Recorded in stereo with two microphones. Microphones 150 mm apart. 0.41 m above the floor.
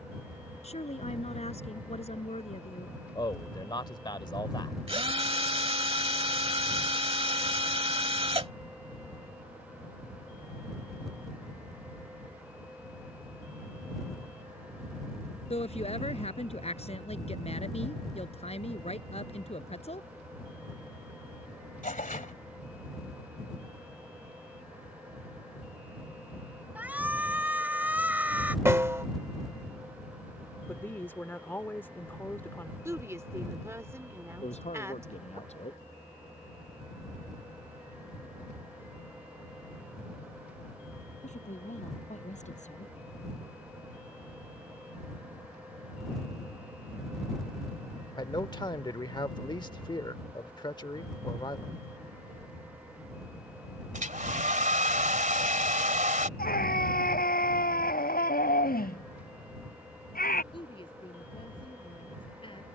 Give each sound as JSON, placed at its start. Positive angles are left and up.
{"t": 0.6, "sound": "a woman speaking", "side_deg": 45}
{"t": 3.1, "sound": "a man speaking", "side_deg": 30}
{"t": 4.9, "sound": "a drill", "side_deg": -40}
{"t": 15.5, "sound": "a woman speaking", "side_deg": 45}
{"t": 21.8, "sound": "tearing paper", "side_deg": 60}
{"t": 26.8, "sound": "a shout", "side_deg": -10}
{"t": 28.6, "sound": "a snare drum", "side_deg": -15}
{"t": 30.7, "sound": "a woman speaking", "side_deg": 15}
{"t": 32.9, "sound": "a woman speaking", "side_deg": -20}
{"t": 34.4, "sound": "a man speaking", "side_deg": 45}
{"t": 41.2, "sound": "a woman speaking", "side_deg": 50}
{"t": 48.2, "sound": "a man speaking", "side_deg": 30}
{"t": 53.9, "sound": "a hair dryer", "side_deg": -55}
{"t": 56.4, "sound": "a scream", "side_deg": 75}
{"t": 60.5, "sound": "a woman speaking", "side_deg": 35}